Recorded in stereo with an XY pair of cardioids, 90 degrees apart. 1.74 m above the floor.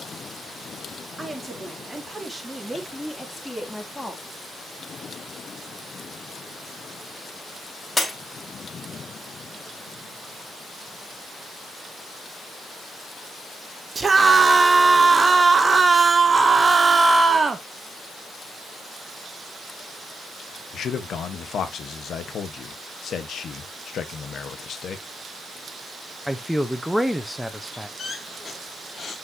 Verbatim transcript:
I am to blame, and punish me, make me expiate my fault. You should have gone to the foxes as I told you, said she, striking the mare with a stick. I feel the greatest satisfaction.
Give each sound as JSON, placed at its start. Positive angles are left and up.
{"t": 1.2, "sound": "a woman speaking", "azimuth_deg": -15, "distance_m": 3.5}
{"t": 8.0, "sound": "breaking glass", "azimuth_deg": 20, "distance_m": 4.5}
{"t": 13.9, "sound": "a scream", "azimuth_deg": -30, "distance_m": 1.8}
{"t": 20.7, "sound": "a man speaking", "azimuth_deg": 65, "distance_m": 1.5}
{"t": 26.3, "sound": "a man speaking", "azimuth_deg": -5, "distance_m": 1.1}
{"t": 28.0, "sound": "a squeak", "azimuth_deg": 50, "distance_m": 2.5}